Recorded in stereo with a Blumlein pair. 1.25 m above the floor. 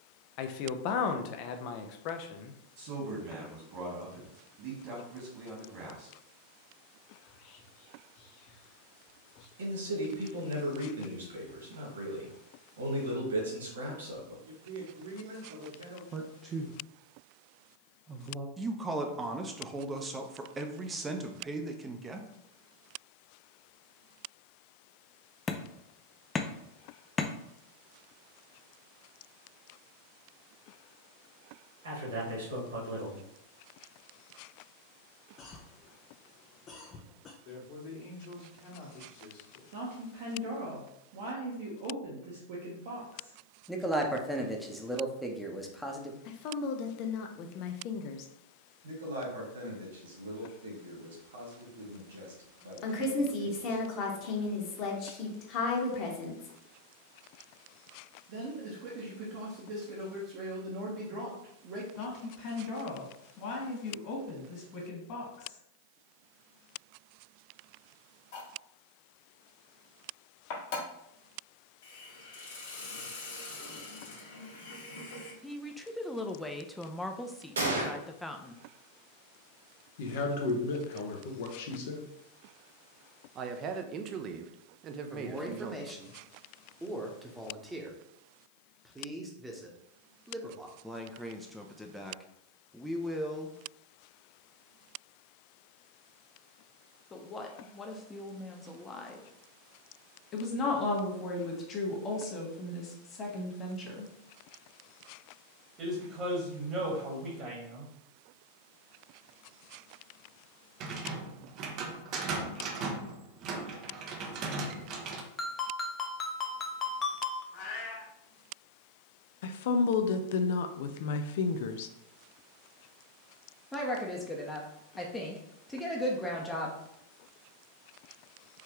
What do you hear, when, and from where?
0.4 s a man speaking: 45° left, 0.6 m
2.8 s a man speaking: 50° right, 1.6 m
7.2 s whispering: 40° left, 1.2 m
9.6 s a man speaking: 65° right, 2 m
14.5 s a man speaking: 65° right, 1.5 m
16.1 s a man speaking: 25° right, 0.6 m
18.6 s a man speaking: 20° right, 0.7 m
25.5 s hammering: 15° left, 0.5 m
31.8 s a man speaking: 65° right, 1.9 m
35.4 s a cough: 25° left, 0.6 m
37.4 s a man speaking: 50° left, 1.6 m
39.7 s a woman speaking: 50° right, 1.0 m
43.7 s a man speaking: straight ahead, 0.9 m
46.2 s a woman speaking: 40° left, 0.7 m
48.8 s a man speaking: 65° right, 2 m
52.8 s a woman speaking: 40° left, 1.4 m
58.3 s a man speaking: 45° right, 1.0 m
62.0 s a woman speaking: 40° left, 2 m
68.3 s cutlery clinking: 50° left, 1.6 m
71.8 s a hiss: 60° left, 1.6 m
75.4 s a woman speaking: 5° left, 0.6 m
77.6 s a gunshot: 65° right, 1.0 m
80.0 s a man speaking: 55° left, 0.9 m
83.3 s a man speaking: 35° right, 0.6 m
85.1 s a man speaking: 10° right, 1.0 m
90.8 s a man speaking: straight ahead, 0.5 m
97.1 s a woman speaking: 15° left, 0.9 m
100.3 s a woman speaking: 25° left, 1.6 m
105.8 s a man speaking: 35° right, 1.4 m
110.8 s a rattle: 35° right, 0.7 m
115.4 s a ringtone: 20° left, 0.8 m
117.5 s a cat meowing: 45° left, 2 m
119.4 s a woman speaking: 55° left, 0.5 m
123.7 s a woman speaking: 5° left, 0.8 m